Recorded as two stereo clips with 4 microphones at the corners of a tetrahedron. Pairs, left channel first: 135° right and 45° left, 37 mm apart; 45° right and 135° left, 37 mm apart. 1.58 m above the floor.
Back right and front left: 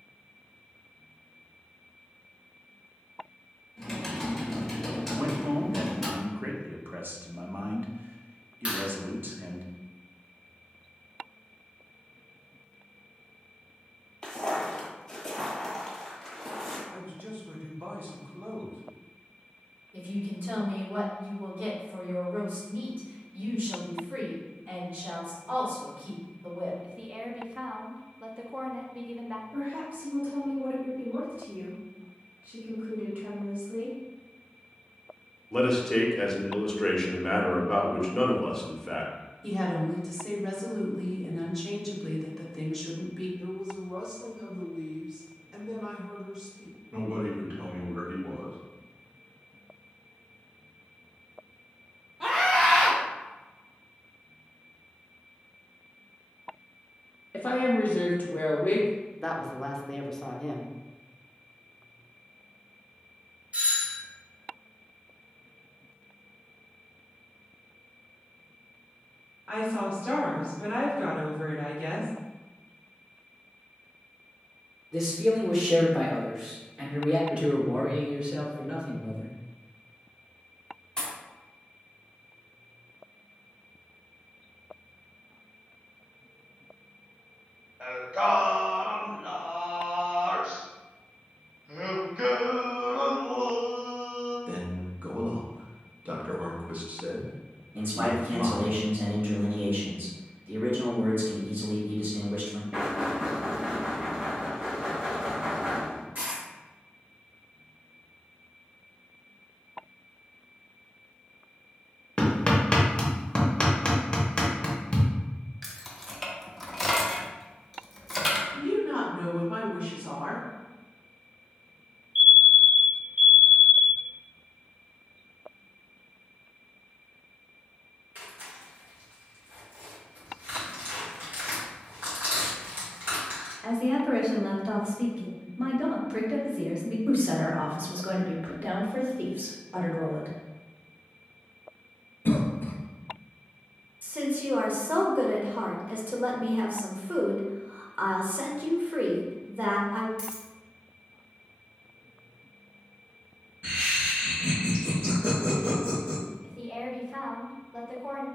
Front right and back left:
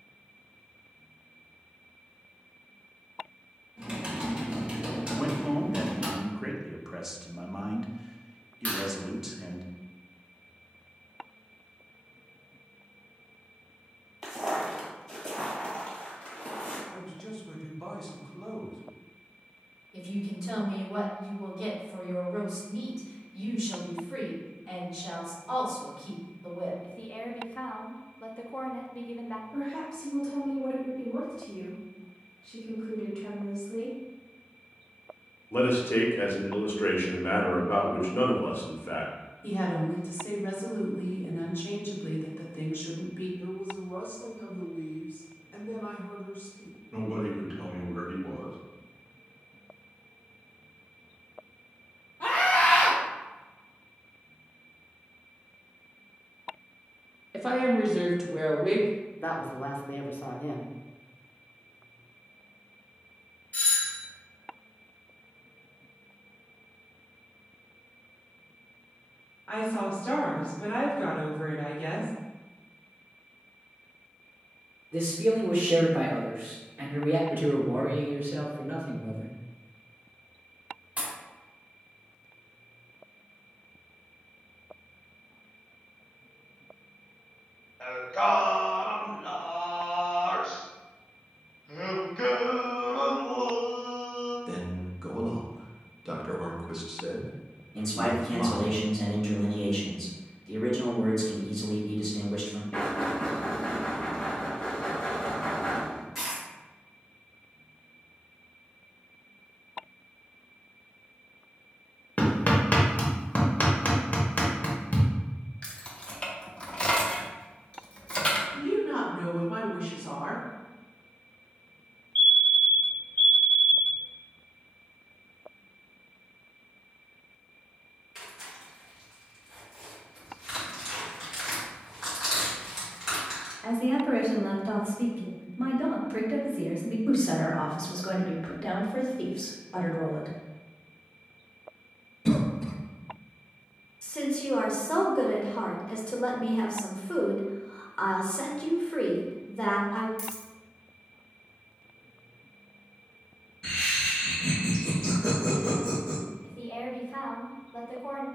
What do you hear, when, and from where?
3.8 s typing on a keyboard: 145° left, 1.0 m
5.1 s a man speaking: 55° left, 0.5 m
8.7 s a clap: 5° right, 1.2 m
14.2 s footsteps: 165° right, 1.6 m; by 16.8 s 35° right, 2 m
16.9 s a man speaking: 35° left, 0.9 m
19.9 s a woman speaking: 55° left, 2.0 m
26.8 s a woman speaking: 5° right, 0.6 m
29.5 s a woman speaking: 30° left, 1.1 m
35.5 s a man speaking: 55° right, 0.6 m
39.4 s a woman speaking: 45° right, 1.0 m
43.4 s a woman speaking: 25° right, 1.1 m
46.9 s a man speaking: 55° left, 1.7 m
52.2 s a scream: 35° right, 0.9 m
57.3 s a woman speaking: 150° right, 0.6 m
59.2 s a woman speaking: 55° right, 0.5 m
63.5 s a doorbell: 5° right, 1.0 m
69.5 s a woman speaking: 10° left, 1.3 m
74.9 s a man speaking: 115° left, 0.7 m
77.3 s a man speaking: 105° left, 0.9 m
81.0 s a pop: 165° left, 0.8 m
87.8 s singing: 10° left, 0.9 m
94.5 s a man speaking: 65° left, 0.7 m
97.7 s a man speaking: 35° left, 1.6 m
102.7 s knocking: 5° left, 0.9 m
106.2 s a dropped coin: 45° left, 1.7 m
112.2 s hammering: 75° right, 0.7 m
115.6 s keys jangling: 40° right, 0.6 m
118.5 s a woman speaking: 90° left, 1.7 m
122.2 s a fire alarm: 10° left, 1.5 m
128.2 s tearing paper: 55° left, 1.8 m
133.6 s a woman speaking: 110° left, 0.9 m
137.1 s a woman speaking: 20° left, 1.0 m
142.2 s a cough: 125° right, 0.5 m
144.0 s a woman speaking: 15° left, 0.8 m
150.2 s a dropped coin: 35° left, 0.8 m
153.6 s laughter: 30° left, 1.3 m
156.4 s a woman speaking: 20° right, 1.4 m